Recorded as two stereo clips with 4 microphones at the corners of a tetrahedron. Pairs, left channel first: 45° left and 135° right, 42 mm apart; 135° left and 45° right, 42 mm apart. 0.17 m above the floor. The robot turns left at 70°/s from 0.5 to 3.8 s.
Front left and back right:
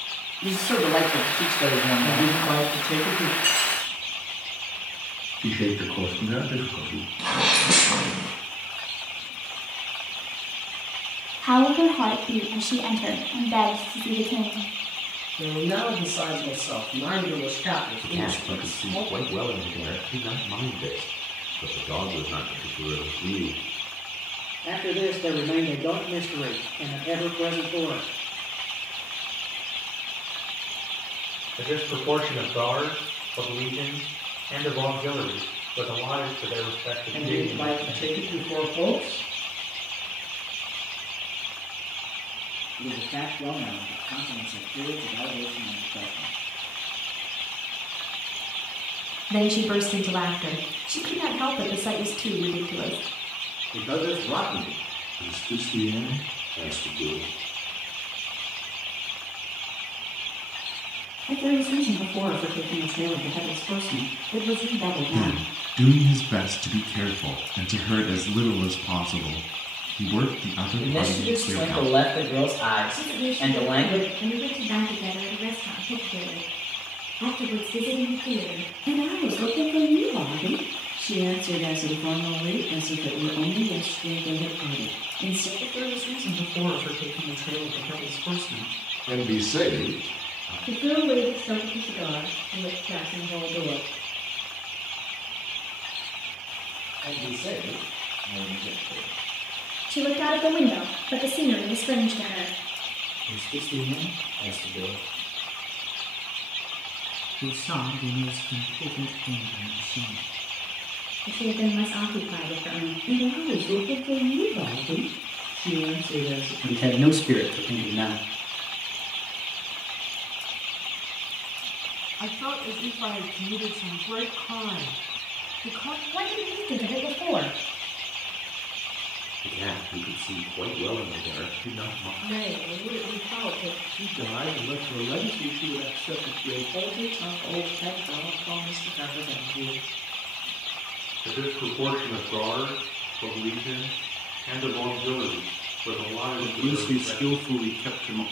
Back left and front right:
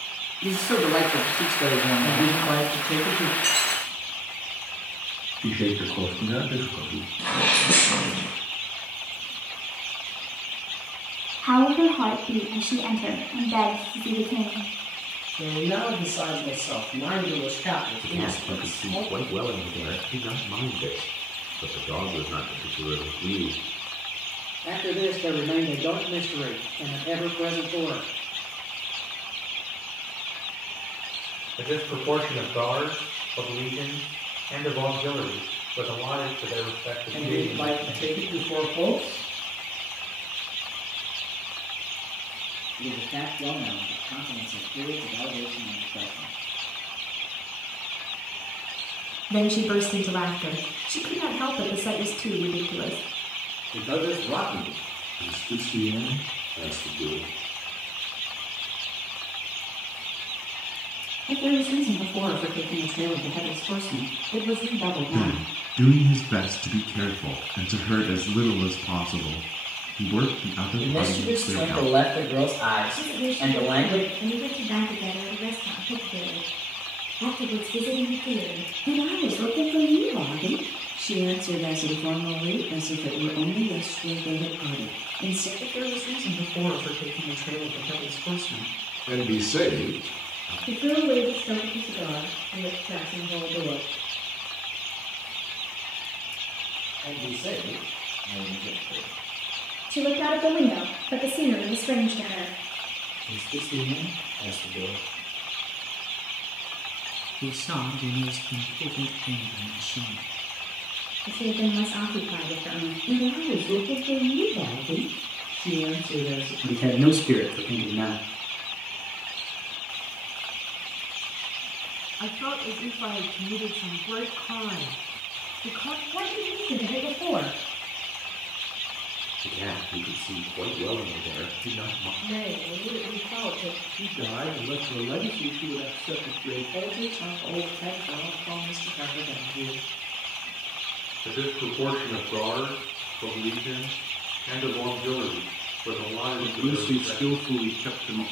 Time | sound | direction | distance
0.4 | a man speaking | 100° left | 1.0 m
2.0 | a woman speaking | 45° left | 2 m
3.4 | dishes clattering | 125° right | 1.8 m
5.4 | a man speaking | 65° right | 2.5 m
7.2 | a sneeze | 165° left | 1.3 m
11.4 | a woman speaking | 45° right | 1.2 m
15.4 | a man speaking | 165° right | 3 m
18.0 | a man speaking | straight ahead | 1.1 m
24.6 | a man speaking | 30° right | 3.5 m
31.6 | a man speaking | 150° right | 3.5 m
37.1 | a woman speaking | straight ahead | 3.5 m
42.8 | a man speaking | 20° left | 3 m
49.3 | a woman speaking | straight behind | 1.4 m
53.7 | a man speaking | 40° right | 3 m
55.2 | a man speaking | 35° right | 4 m
61.3 | a woman speaking | 160° right | 4.5 m
65.1 | a man speaking | 120° left | 1.3 m
70.8 | a man speaking | 20° right | 3.5 m
73.0 | a woman speaking | 85° right | 2.5 m
78.9 | a woman speaking | 105° right | 1.6 m
85.6 | a woman speaking | 150° right | 2.5 m
89.1 | a man speaking | 105° right | 1.6 m
90.7 | a woman speaking | 80° right | 2.0 m
97.0 | a man speaking | 160° right | 4 m
99.9 | a woman speaking | 40° right | 2.5 m
103.3 | a man speaking | 145° right | 4 m
107.4 | a man speaking | 25° left | 2.5 m
111.3 | a woman speaking | 85° right | 2.5 m
113.1 | a woman speaking | 175° right | 5 m
116.6 | a man speaking | 80° right | 1.1 m
122.2 | a woman speaking | 155° left | 1.3 m
126.1 | a woman speaking | 120° left | 1.2 m
129.4 | a man speaking | 5° right | 2 m
132.2 | a woman speaking | 110° right | 3 m
133.9 | a man speaking | 30° right | 2.0 m
136.7 | a woman speaking | 125° right | 3 m
141.2 | a man speaking | 140° right | 1.7 m
146.4 | a man speaking | 30° right | 1.2 m